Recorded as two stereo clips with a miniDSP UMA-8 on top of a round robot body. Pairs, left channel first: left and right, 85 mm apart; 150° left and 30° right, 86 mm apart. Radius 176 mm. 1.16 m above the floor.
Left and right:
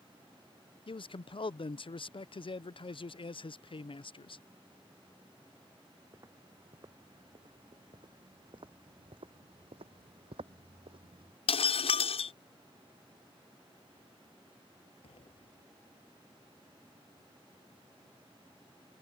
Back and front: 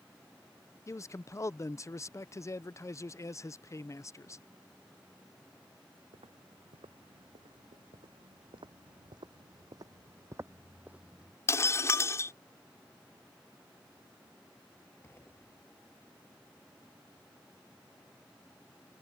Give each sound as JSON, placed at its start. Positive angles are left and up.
{"t": 0.9, "sound": "a man speaking", "azimuth_deg": 95}
{"t": 6.1, "sound": "footsteps", "azimuth_deg": -40}
{"t": 11.5, "sound": "breaking glass", "azimuth_deg": 90}
{"t": 15.0, "sound": "an explosion", "azimuth_deg": 85}